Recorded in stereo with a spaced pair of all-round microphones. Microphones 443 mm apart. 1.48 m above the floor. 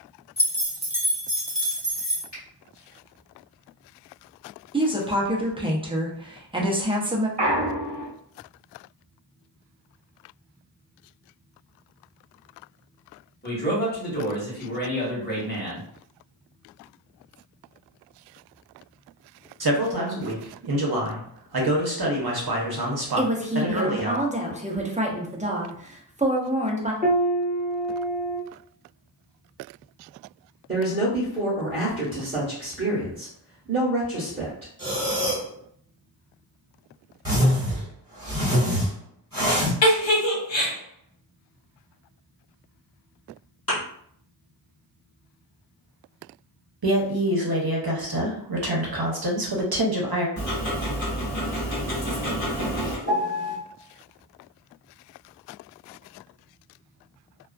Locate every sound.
0.4 s keys jangling: 25° left (ahead or behind), 0.6 m; by 2.2 s 40° right (ahead or behind), 1.1 m
2.3 s a finger snap: 70° left (ahead or behind), 1.0 m
4.7 s a woman speaking: 10° right (ahead or behind), 0.6 m
7.4 s a clunk: 65° right (ahead or behind), 0.6 m
13.4 s a man speaking: 20° left (ahead or behind), 1.1 m
19.6 s a man speaking: 55° right (ahead or behind), 0.8 m
23.2 s a woman speaking: 15° right (ahead or behind), 0.5 m
27.0 s a piano: 25° right (ahead or behind), 1.1 m
30.7 s a man speaking: 30° right (ahead or behind), 0.9 m
34.8 s breathing: 25° right (ahead or behind), 1.1 m
37.2 s a whoosh: 35° right (ahead or behind), 1.4 m
39.8 s a giggle: 80° left, 0.7 m
43.7 s a thud: 30° left (ahead or behind), 1.8 m
46.8 s a woman speaking: 55° right (ahead or behind), 0.7 m
50.4 s ticking: 40° left (ahead or behind), 1.6 m
53.1 s a piano: 30° left (ahead or behind), 1.1 m